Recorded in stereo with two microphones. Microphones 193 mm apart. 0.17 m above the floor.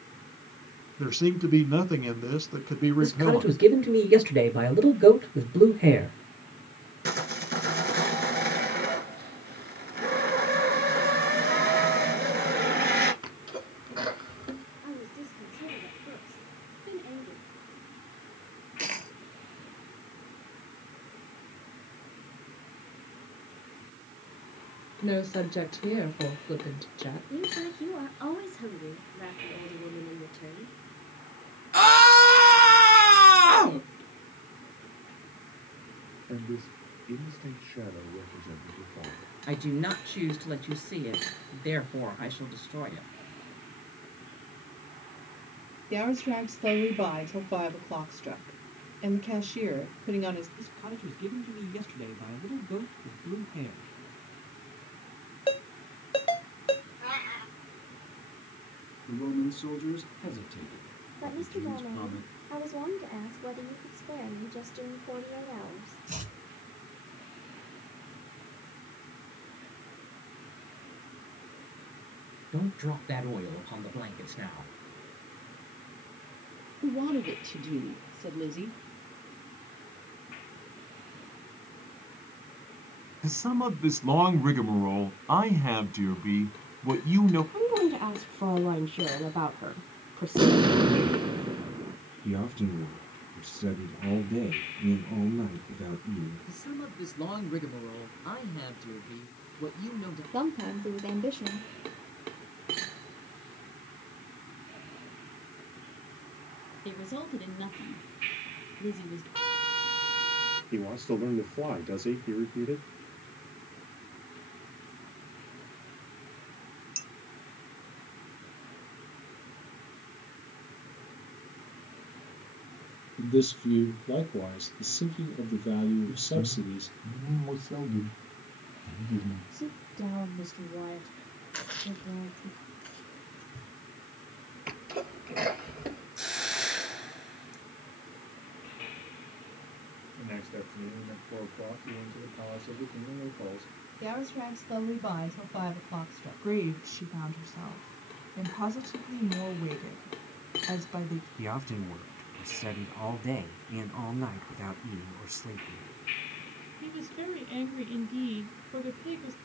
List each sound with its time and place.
1.0 s a man speaking: 20° right (ahead or behind), 1.2 m
3.0 s a man speaking: 65° right (ahead or behind), 3.5 m
7.0 s sawing: 60° right (ahead or behind), 1.4 m
13.2 s a sneeze: 25° right (ahead or behind), 2.5 m
14.8 s a woman speaking: 60° right (ahead or behind), 4 m
18.8 s a dropped coin: 45° right (ahead or behind), 1.0 m
25.0 s a woman speaking: 20° left (ahead or behind), 2.5 m
27.3 s a woman speaking: 5° left (ahead or behind), 3 m
31.7 s a scream: 55° right (ahead or behind), 2.5 m
36.3 s a man speaking: 60° right (ahead or behind), 4 m
39.5 s a woman speaking: 60° right (ahead or behind), 2.5 m
45.9 s a woman speaking: 40° right (ahead or behind), 3.5 m
50.6 s a man speaking: 35° right (ahead or behind), 1.7 m
55.5 s a ringtone: 25° left (ahead or behind), 1.4 m
57.0 s a cat meowing: 55° right (ahead or behind), 2 m
59.1 s a man speaking: 30° left (ahead or behind), 1.6 m
61.2 s a woman speaking: 65° right (ahead or behind), 4.5 m
66.1 s chopping: 40° right (ahead or behind), 2 m
72.5 s a man speaking: 55° right (ahead or behind), 2.5 m
76.8 s a woman speaking: 45° right (ahead or behind), 3 m
83.2 s a man speaking: 15° right (ahead or behind), 1.1 m
87.5 s a woman speaking: 30° right (ahead or behind), 1.7 m
90.3 s an explosion: 25° right (ahead or behind), 0.5 m
92.2 s a man speaking: 20° right (ahead or behind), 3.5 m
96.5 s a man speaking: 20° left (ahead or behind), 1.7 m
100.3 s a woman speaking: 45° right (ahead or behind), 3.5 m
106.8 s a woman speaking: 35° left (ahead or behind), 2 m
109.3 s a trumpet: 30° right (ahead or behind), 1.1 m
110.7 s a man speaking: 55° right (ahead or behind), 3.5 m
117.0 s dishes clattering: 50° right (ahead or behind), 1.8 m
123.2 s a man speaking: 30° left (ahead or behind), 2 m
126.0 s a man speaking: 30° right (ahead or behind), 3.5 m
129.5 s a woman speaking: 20° right (ahead or behind), 1.9 m
131.5 s a splash: 10° left (ahead or behind), 2 m
134.7 s a sneeze: 50° right (ahead or behind), 4 m
136.2 s a hiss: 5° right (ahead or behind), 1.2 m
140.2 s a man speaking: 65° right (ahead or behind), 3 m
144.0 s a woman speaking: 65° right (ahead or behind), 4.5 m
146.4 s a woman speaking: 15° right (ahead or behind), 1.6 m
151.4 s a man speaking: 15° right (ahead or behind), 1.0 m
156.8 s a woman speaking: 40° right (ahead or behind), 2 m